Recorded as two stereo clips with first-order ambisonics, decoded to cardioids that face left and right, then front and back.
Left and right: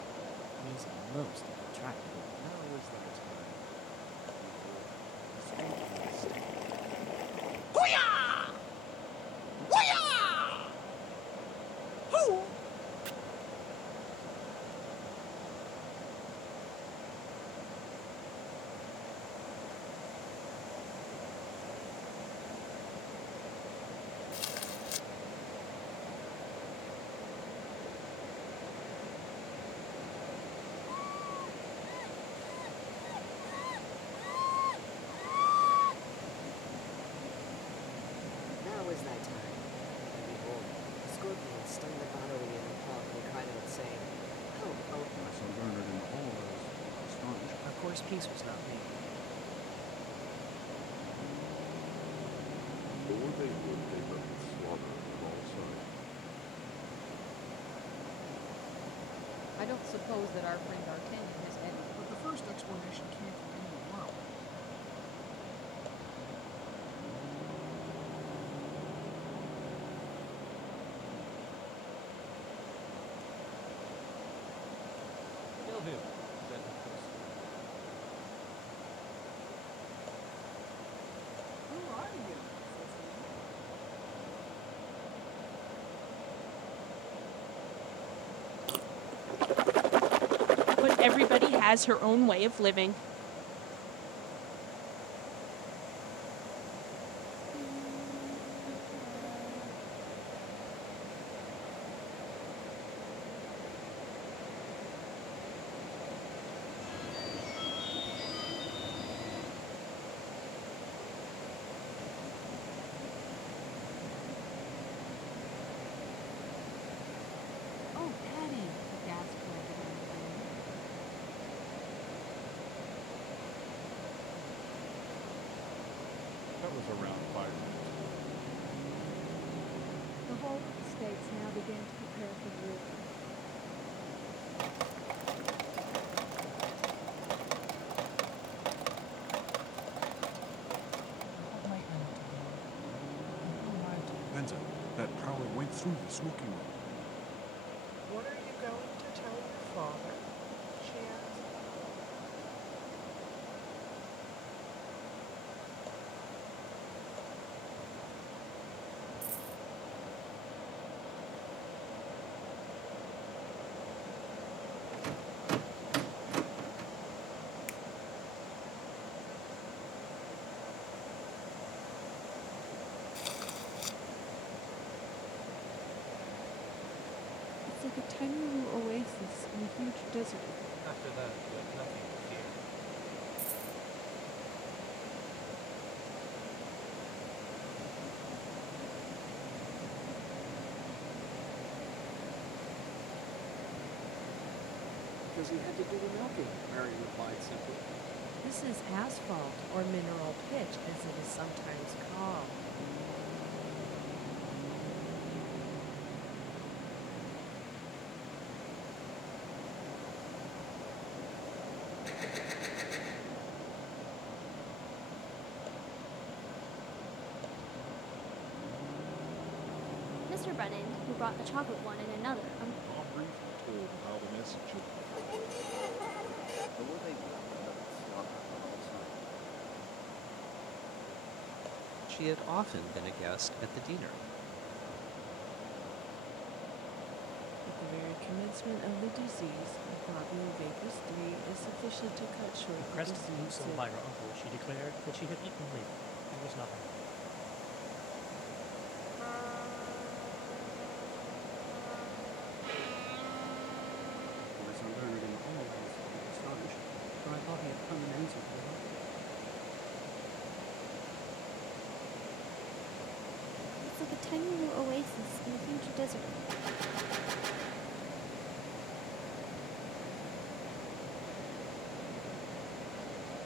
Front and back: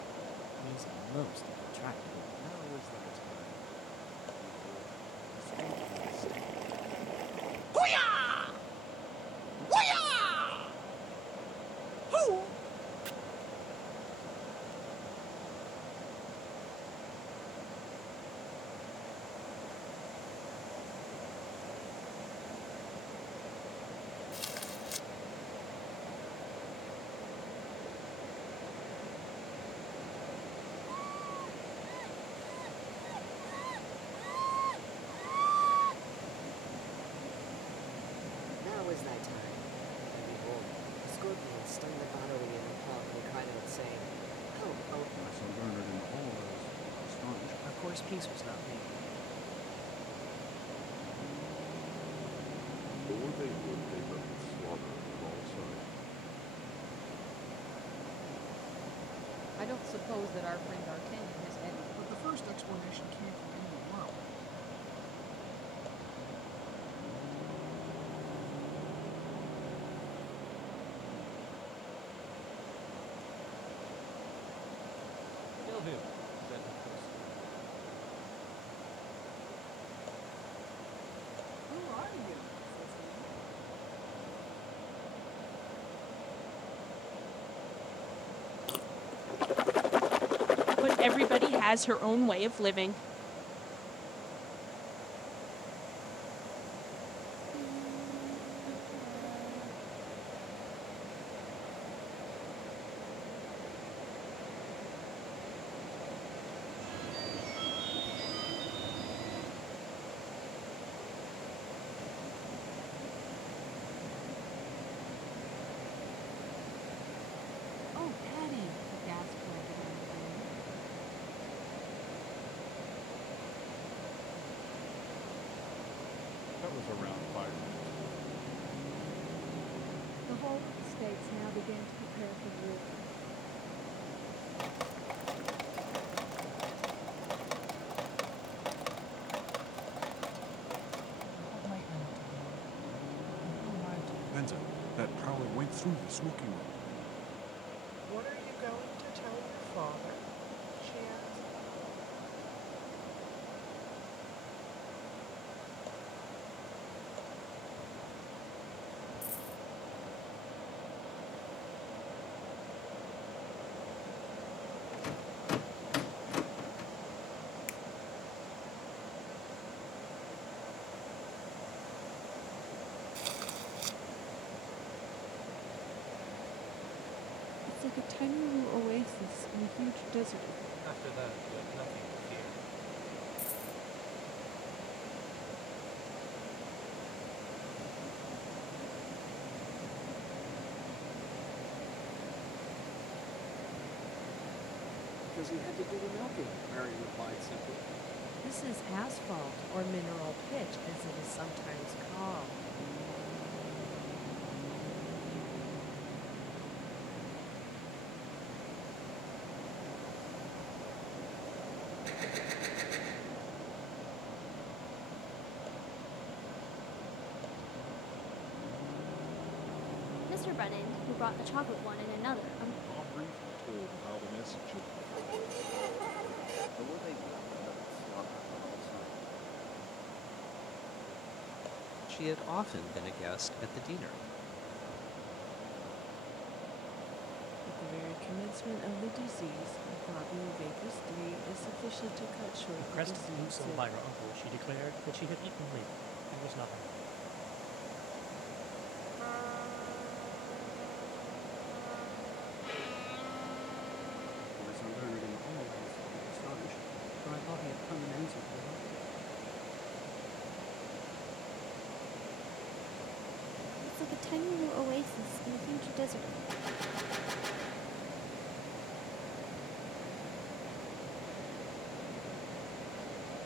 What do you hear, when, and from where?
0.6 s a man speaking: 20° right; by 2.3 s 20° left
2.4 s a man speaking: 75° right
5.5 s boiling: 130° left
7.7 s a shout: 115° left
13.1 s chopping: 130° right
24.3 s tearing paper: 80° left
30.9 s a scream: 120° left
38.6 s a man speaking: 160° left
45.1 s a man speaking: 50° left
47.6 s a man speaking: 80° right
53.1 s a man speaking: 75° left
59.6 s a woman speaking: 100° left
62.0 s a woman speaking: 175° left
75.7 s a man speaking: 160° right
81.7 s a woman speaking: 165° right
88.7 s a whoosh: 65° right
90.8 s a woman speaking: 90° right
97.5 s singing: straight behind
106.7 s a phone ringing: 150° left
118.0 s a woman speaking: 140° left
126.6 s a man speaking: 55° right
130.3 s a woman speaking: 170° right
134.6 s dripping: 90° right
141.3 s a woman speaking: 80° left
144.3 s a man speaking: 175° right
148.0 s a woman speaking: 145° right
159.2 s a dropped coin: 65° right
164.9 s a rattle: 50° right
167.7 s a finger snap: 10° left
173.2 s tearing paper: 155° left
177.7 s a woman speaking: straight behind
180.8 s a man speaking: 140° right
183.4 s a dropped coin: 60° right
195.2 s a man speaking: 85° right
198.4 s a woman speaking: 75° right
212.1 s a gunshot: 165° left
220.3 s a woman speaking: 25° right
222.8 s a man speaking: 75° right
225.0 s a squeak: 165° left
226.8 s a man speaking: 50° left
232.1 s a man speaking: 65° right
237.7 s a woman speaking: 100° right
242.8 s a man speaking: 165° left
249.2 s a trumpet: 170° left
252.6 s a violin: 70° right
254.6 s a man speaking: 65° right
263.9 s a woman speaking: 140° right
266.5 s a gunshot: 95° right